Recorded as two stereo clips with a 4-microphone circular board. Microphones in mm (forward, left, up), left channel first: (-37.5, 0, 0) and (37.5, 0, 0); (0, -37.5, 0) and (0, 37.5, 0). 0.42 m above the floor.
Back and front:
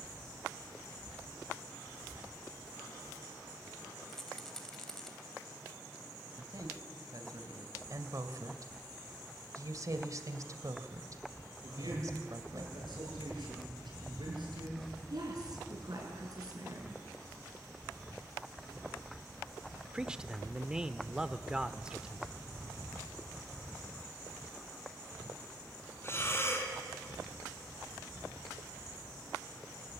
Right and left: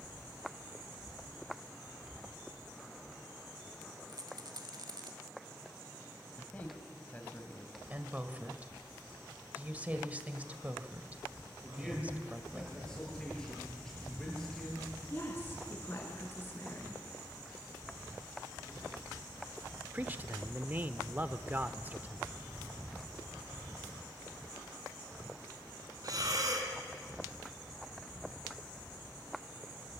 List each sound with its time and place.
4.1 s a rattle: 100° left, 1.8 m
6.4 s a man speaking: 25° right, 2.5 m
7.9 s a woman speaking: 25° left, 1.8 m
11.6 s a man speaking: 5° right, 8.5 m
15.1 s a woman speaking: 30° right, 6.5 m
19.9 s a man speaking: 65° left, 0.8 m
26.0 s breathing: 125° left, 3 m